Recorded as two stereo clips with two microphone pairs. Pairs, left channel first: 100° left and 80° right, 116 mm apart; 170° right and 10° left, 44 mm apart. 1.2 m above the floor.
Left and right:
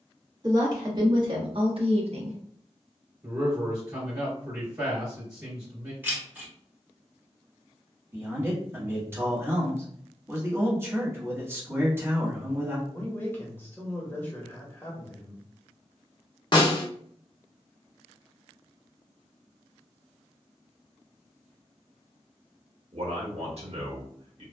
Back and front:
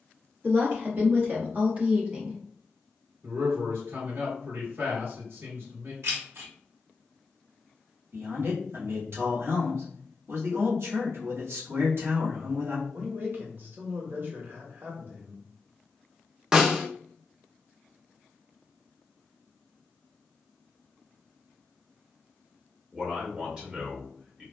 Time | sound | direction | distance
0.4 | a woman speaking | 30° right | 1.6 m
3.2 | a man speaking | 25° right | 1.9 m
6.0 | keys jangling | 10° right | 1.3 m
8.1 | a man speaking | 15° right | 1.3 m
12.9 | a man speaking | 30° left | 1.1 m
16.5 | a snare drum | 75° left | 0.9 m
22.9 | a man speaking | 50° right | 1.7 m